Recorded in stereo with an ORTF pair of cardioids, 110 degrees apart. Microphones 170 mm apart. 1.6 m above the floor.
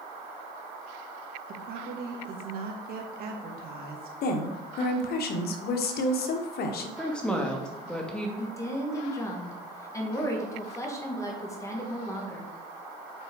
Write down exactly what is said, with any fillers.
The property is not yet advertised. Then, her impressions were still so fresh. Frank smiled, but he did and drummed, and worried till flesh and blood could stand it no longer.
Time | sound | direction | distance
1.5 | a woman speaking | 60° right | 2 m
4.2 | a woman speaking | 65° left | 1.4 m
7.0 | a woman speaking | 5° left | 1.9 m
8.4 | a woman speaking | 15° left | 2 m